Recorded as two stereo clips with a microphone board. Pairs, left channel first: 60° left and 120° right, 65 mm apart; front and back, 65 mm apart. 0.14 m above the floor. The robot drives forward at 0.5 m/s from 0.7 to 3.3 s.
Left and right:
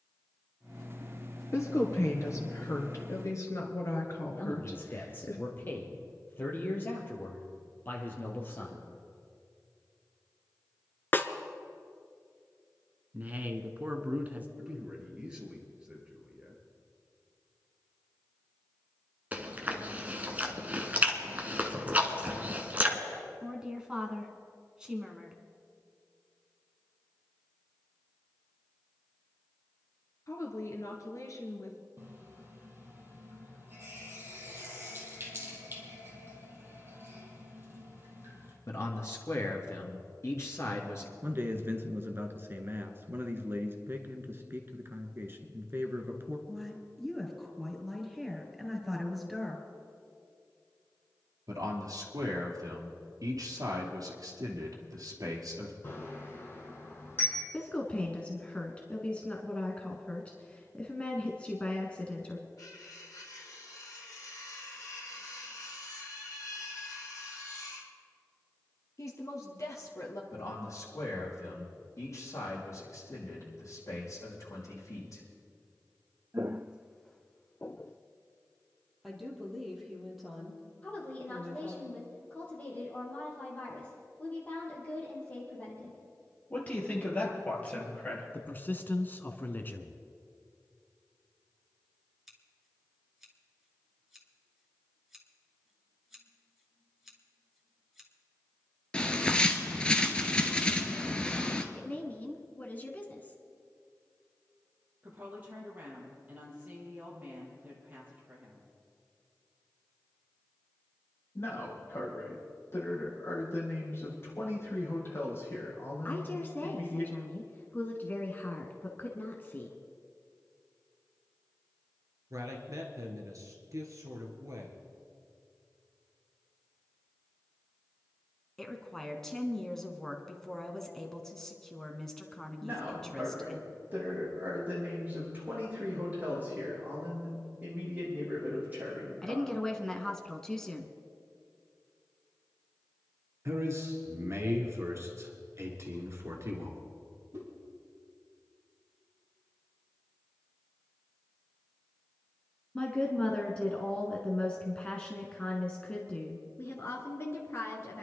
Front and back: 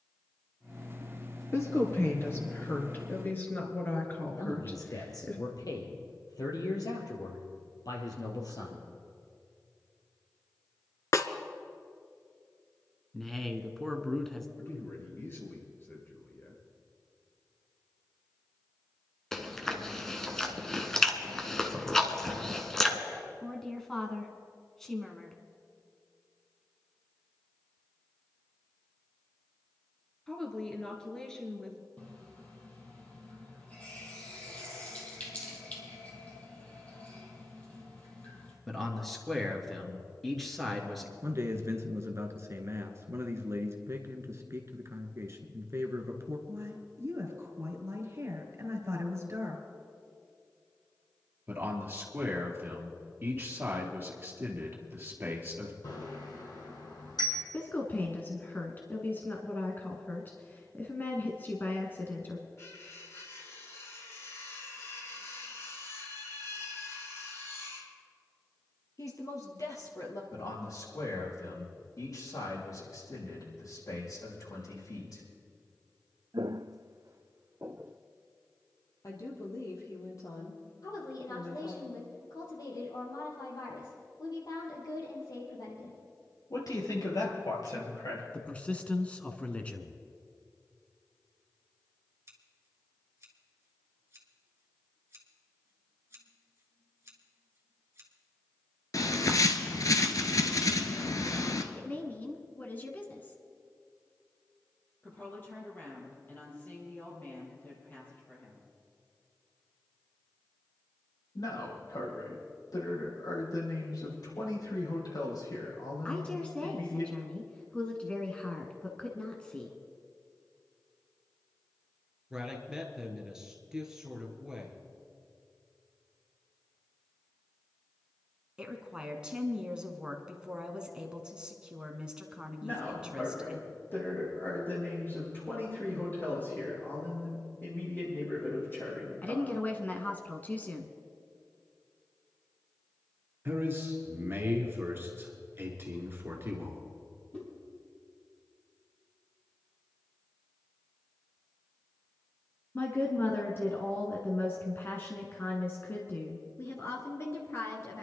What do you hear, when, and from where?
1.5 s a woman speaking: 35° left, 3 m; by 5.4 s 50° left, 2.5 m
4.4 s a man speaking: 5° left, 3 m
11.1 s a snare drum: 10° left, 0.7 m
13.1 s a man speaking: 80° right, 1.2 m
14.6 s a man speaking: 45° right, 3 m
19.3 s chewing: 75° right, 1.3 m
23.4 s a woman speaking: 70° right, 1.5 m
30.3 s a woman speaking: 80° left, 1.9 m
32.0 s a running tap: 65° right, 3 m
38.7 s a man speaking: 90° left, 2.5 m
41.2 s a man speaking: 160° right, 1.5 m
46.5 s a woman speaking: 150° left, 2.5 m
51.5 s a man speaking: 120° right, 2.5 m
55.8 s a bicycle bell: 10° left, 3.5 m
57.5 s a woman speaking: 10° left, 1.4 m
62.6 s cutlery clinking: 40° left, 4 m
69.0 s a woman speaking: 25° left, 3 m
70.3 s a man speaking: 25° left, 5.5 m
76.3 s footsteps: 170° right, 0.6 m; by 78.0 s 115° left, 1.0 m
79.0 s a woman speaking: 30° right, 3.5 m
80.8 s a woman speaking: 5° right, 5 m
86.5 s a man speaking: straight ahead, 3.5 m
88.3 s a man speaking: 50° left, 1.2 m
92.3 s scissors: 155° left, 2 m
98.9 s a bird: 10° right, 1.2 m
101.7 s a woman speaking: 25° left, 1.5 m
105.0 s a woman speaking: 60° right, 4.5 m
111.3 s a man speaking: 10° left, 5 m
116.0 s a woman speaking: 55° left, 1.1 m
122.3 s a man speaking: 100° right, 2 m
128.6 s a woman speaking: 135° left, 1.6 m
132.6 s a man speaking: 55° right, 6.5 m
139.2 s a woman speaking: 10° right, 1.2 m
143.4 s a man speaking: 140° right, 2.5 m
147.3 s a whoosh: 70° right, 5 m
152.8 s a woman speaking: straight ahead, 1.4 m
156.6 s a woman speaking: 30° left, 1.9 m